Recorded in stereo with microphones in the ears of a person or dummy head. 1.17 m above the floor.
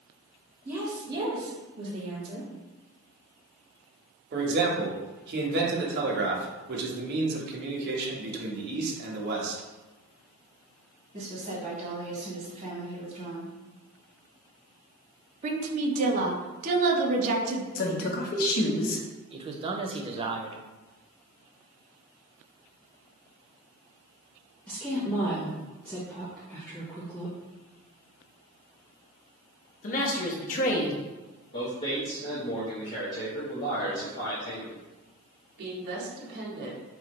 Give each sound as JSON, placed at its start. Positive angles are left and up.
{"t": 0.7, "sound": "a woman speaking", "side_deg": -10, "distance_m": 0.9}
{"t": 4.3, "sound": "a man speaking", "side_deg": -60, "distance_m": 1.2}
{"t": 11.1, "sound": "a woman speaking", "side_deg": -30, "distance_m": 0.8}
{"t": 15.4, "sound": "a woman speaking", "side_deg": -45, "distance_m": 0.8}
{"t": 17.8, "sound": "a woman speaking", "side_deg": 60, "distance_m": 0.8}
{"t": 19.3, "sound": "a man speaking", "side_deg": -30, "distance_m": 0.6}
{"t": 24.7, "sound": "a woman speaking", "side_deg": 10, "distance_m": 1.4}
{"t": 29.8, "sound": "a man speaking", "side_deg": 40, "distance_m": 0.7}
{"t": 31.5, "sound": "a man speaking", "side_deg": 35, "distance_m": 1.1}
{"t": 35.6, "sound": "a woman speaking", "side_deg": -60, "distance_m": 1.3}